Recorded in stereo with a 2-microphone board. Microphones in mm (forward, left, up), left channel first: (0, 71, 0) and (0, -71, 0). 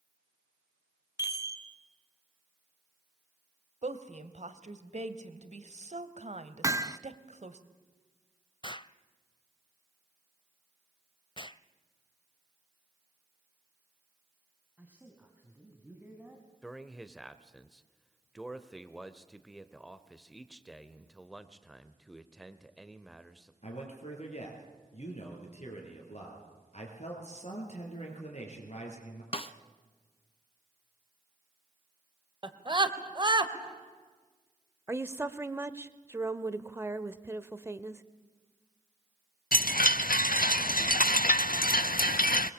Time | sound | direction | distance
1.2 | a chime | 25° left (ahead or behind) | 1.5 m
3.8 | a woman speaking | 55° right (ahead or behind) | 1.3 m
6.6 | hammering | 20° right (ahead or behind) | 0.7 m
8.6 | an explosion | 35° left (ahead or behind) | 0.6 m
14.8 | a man speaking | 10° right (ahead or behind) | 2.5 m
16.6 | a man speaking | centre (ahead or behind) | 0.9 m
23.6 | a man speaking | 55° left (ahead or behind) | 5.5 m
29.3 | a snare drum | 45° left (ahead or behind) | 0.9 m
32.4 | a scream | 30° right (ahead or behind) | 1.5 m
34.9 | a woman speaking | 15° right (ahead or behind) | 0.8 m
39.5 | a chime | 85° left | 0.5 m